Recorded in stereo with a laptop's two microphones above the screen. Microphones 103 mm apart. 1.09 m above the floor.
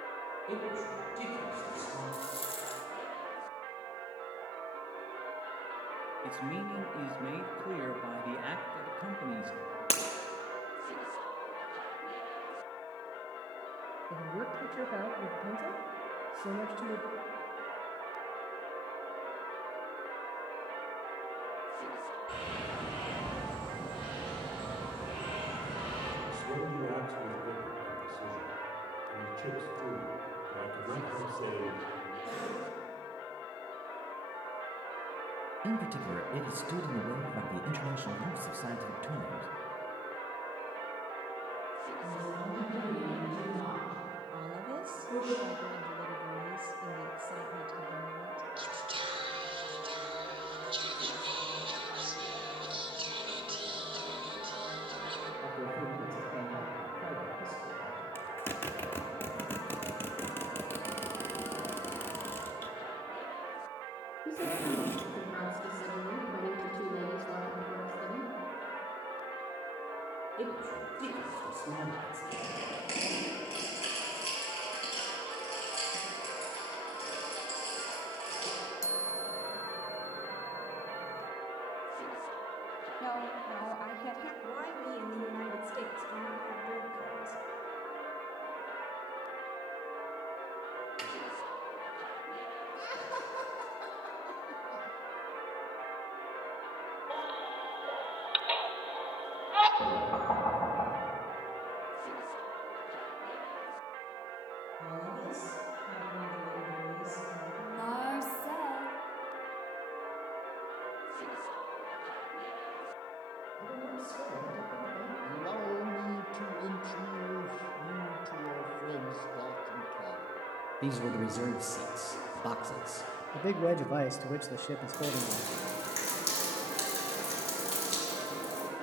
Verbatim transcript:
It was ridiculously smart. Its meaning is made clear by the act that accompanies it. If you work picture out with a pencil, so much to it. Swell you out with vigor and precision, and your chips through, and I could run home say. In particular, it has stood in the way of the international use of scientific terms. All of us are sheltering the little boys in the excitement of the moment. Who's that? It was ridiculously smart. No, no, I had had why we in the United States do not have bird cards. Allow me to introduce you to your friends, Dot and Tom. These were the reserved seats, boxes. The big wedge of ice to which the ship is holding them.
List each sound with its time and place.
0.5 s a man speaking: 80° left, 5 m; by 2.0 s 85° left, 5.5 m
2.1 s a rattle: 65° left (ahead or behind), 1.0 m
6.2 s a man speaking: 10° right (ahead or behind), 0.6 m
9.9 s breaking glass: 85° left, 1.2 m
14.1 s a woman speaking: 10° right (ahead or behind), 0.7 m
22.3 s a bird: 65° left (ahead or behind), 4.5 m
26.3 s a man speaking: 45° right (ahead or behind), 1.5 m
32.2 s a cough: 65° left (ahead or behind), 6 m
35.6 s a man speaking: 20° right (ahead or behind), 1.0 m
42.0 s a woman speaking: 70° left (ahead or behind), 6.5 m
44.3 s a woman speaking: 55° right (ahead or behind), 0.6 m
48.6 s whispering: 55° right (ahead or behind), 1.2 m
55.4 s a man speaking: 10° left (ahead or behind), 1.4 m
58.1 s a zipper: 25° left (ahead or behind), 1.0 m
64.2 s a woman speaking: 25° left (ahead or behind), 2.5 m
70.4 s a man speaking: 20° right (ahead or behind), 1.7 m
72.3 s crushing: 75° left (ahead or behind), 5.5 m
78.8 s a chime: 30° left (ahead or behind), 0.5 m
83.0 s a woman speaking: 35° left (ahead or behind), 1.3 m
84.4 s a woman speaking: 25° left (ahead or behind), 1.5 m
91.0 s a snare drum: centre (ahead or behind), 2 m
92.8 s laughter: 45° left (ahead or behind), 1.6 m
97.1 s a baby crying: 10° right (ahead or behind), 1.0 m
99.8 s knocking: 70° left (ahead or behind), 4.5 m
104.8 s a woman speaking: 30° left (ahead or behind), 6 m
107.6 s a woman speaking: 25° left (ahead or behind), 2 m
113.6 s a woman speaking: 50° left (ahead or behind), 4.5 m
115.2 s a man speaking: 50° left (ahead or behind), 0.9 m
120.8 s a man speaking: centre (ahead or behind), 0.6 m
123.3 s a man speaking: 25° left (ahead or behind), 0.6 m
124.9 s dripping: 80° left, 2 m